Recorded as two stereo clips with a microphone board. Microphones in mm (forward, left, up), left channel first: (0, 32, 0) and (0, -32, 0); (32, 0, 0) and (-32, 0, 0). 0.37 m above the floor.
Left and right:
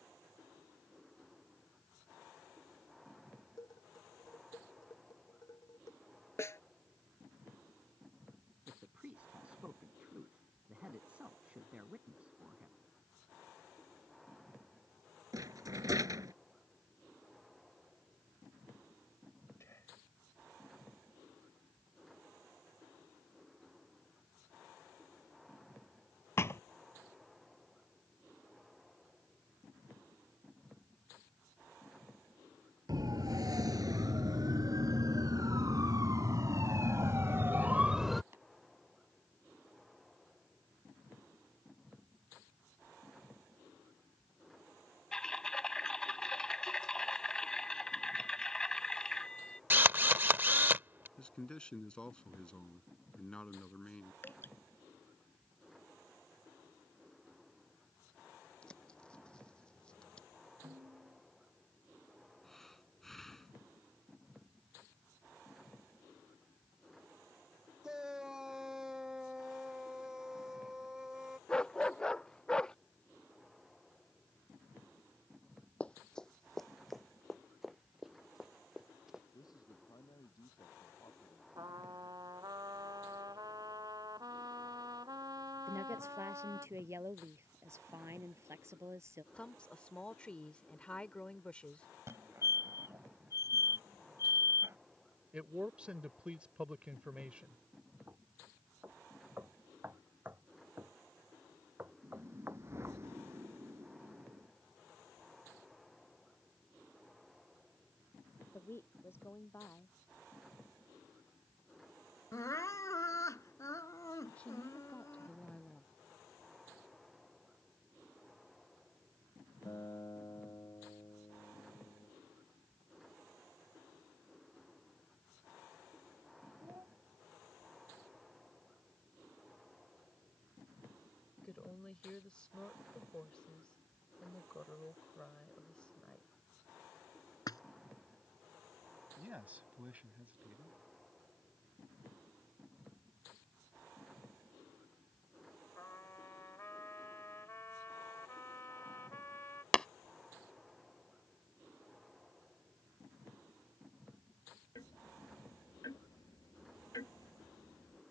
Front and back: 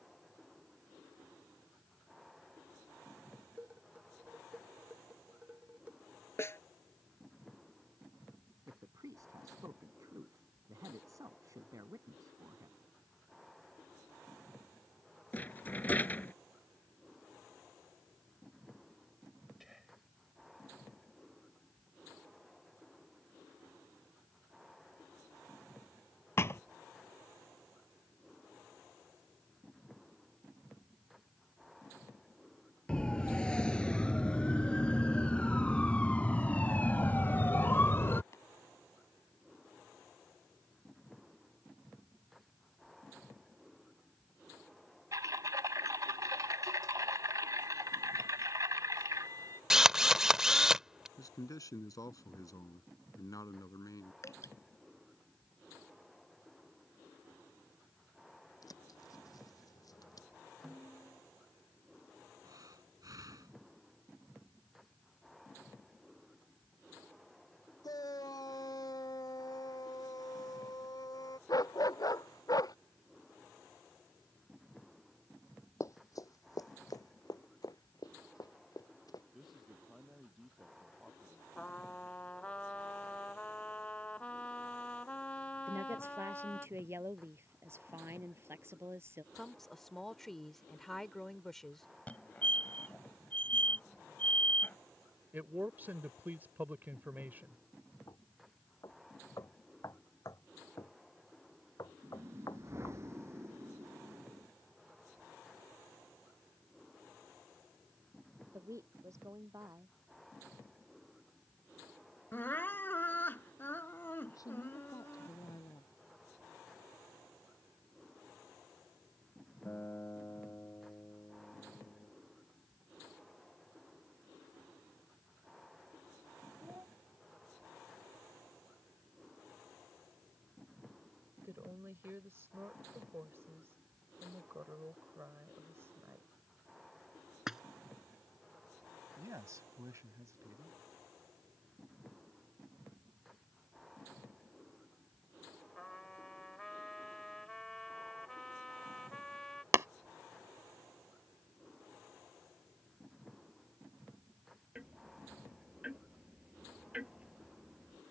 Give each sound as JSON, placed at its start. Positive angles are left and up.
{"t": 3.6, "sound": "dishes clattering", "azimuth_deg": 110}
{"t": 6.4, "sound": "a snare drum", "azimuth_deg": 45}
{"t": 8.7, "sound": "a man speaking", "azimuth_deg": -160}
{"t": 15.3, "sound": "a rattle", "azimuth_deg": -65}
{"t": 19.6, "sound": "whispering", "azimuth_deg": 95}
{"t": 26.4, "sound": "a thud", "azimuth_deg": 45}
{"t": 32.9, "sound": "a siren", "azimuth_deg": -75}
{"t": 38.3, "sound": "tapping", "azimuth_deg": -40}
{"t": 45.1, "sound": "typing on a keyboard", "azimuth_deg": 170}
{"t": 49.7, "sound": "a drill", "azimuth_deg": -110}
{"t": 51.2, "sound": "a man speaking", "azimuth_deg": 15}
{"t": 54.2, "sound": "dripping", "azimuth_deg": 35}
{"t": 58.6, "sound": "a bird", "azimuth_deg": 15}
{"t": 60.6, "sound": "a snare drum", "azimuth_deg": -90}
{"t": 62.4, "sound": "breathing", "azimuth_deg": 175}
{"t": 67.8, "sound": "a shout", "azimuth_deg": -10}
{"t": 71.5, "sound": "a dog barking", "azimuth_deg": 15}
{"t": 75.8, "sound": "running footsteps", "azimuth_deg": 25}
{"t": 79.3, "sound": "a man speaking", "azimuth_deg": 90}
{"t": 81.5, "sound": "a trumpet", "azimuth_deg": -70}
{"t": 85.7, "sound": "a woman speaking", "azimuth_deg": -135}
{"t": 89.3, "sound": "a woman speaking", "azimuth_deg": 75}
{"t": 92.1, "sound": "a fire alarm", "azimuth_deg": -60}
{"t": 95.3, "sound": "a man speaking", "azimuth_deg": -150}
{"t": 98.1, "sound": "knocking", "azimuth_deg": -30}
{"t": 102.0, "sound": "a whoosh", "azimuth_deg": -135}
{"t": 108.5, "sound": "a woman speaking", "azimuth_deg": 145}
{"t": 112.3, "sound": "crying", "azimuth_deg": 55}
{"t": 114.3, "sound": "a woman speaking", "azimuth_deg": 20}
{"t": 119.7, "sound": "a guitar", "azimuth_deg": 55}
{"t": 126.6, "sound": "a child speaking", "azimuth_deg": -135}
{"t": 131.4, "sound": "a woman speaking", "azimuth_deg": 160}
{"t": 137.5, "sound": "a splash", "azimuth_deg": 95}
{"t": 139.2, "sound": "a man speaking", "azimuth_deg": -155}
{"t": 145.8, "sound": "a trumpet", "azimuth_deg": 80}
{"t": 149.7, "sound": "tapping", "azimuth_deg": 165}
{"t": 154.8, "sound": "ticking", "azimuth_deg": 105}